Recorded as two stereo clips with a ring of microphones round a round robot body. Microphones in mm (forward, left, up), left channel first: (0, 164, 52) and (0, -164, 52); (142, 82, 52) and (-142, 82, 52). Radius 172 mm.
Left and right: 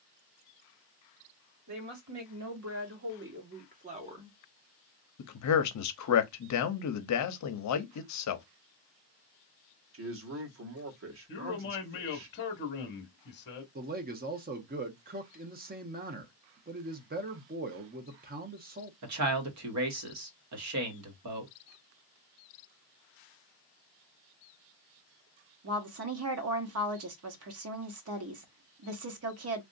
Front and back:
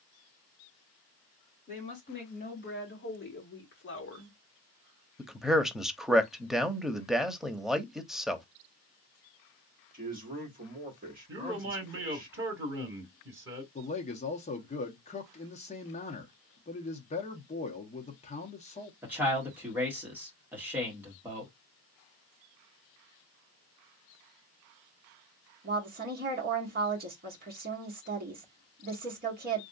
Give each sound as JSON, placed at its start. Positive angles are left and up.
{"t": 1.7, "sound": "a woman speaking", "azimuth_deg": -65, "distance_m": 2.0}
{"t": 5.2, "sound": "a man speaking", "azimuth_deg": 90, "distance_m": 0.8}
{"t": 9.9, "sound": "a man speaking", "azimuth_deg": -125, "distance_m": 1.2}
{"t": 11.3, "sound": "a man speaking", "azimuth_deg": 140, "distance_m": 1.1}
{"t": 13.8, "sound": "a man speaking", "azimuth_deg": -50, "distance_m": 0.8}
{"t": 19.0, "sound": "a man speaking", "azimuth_deg": -100, "distance_m": 1.4}
{"t": 25.6, "sound": "a woman speaking", "azimuth_deg": -125, "distance_m": 1.0}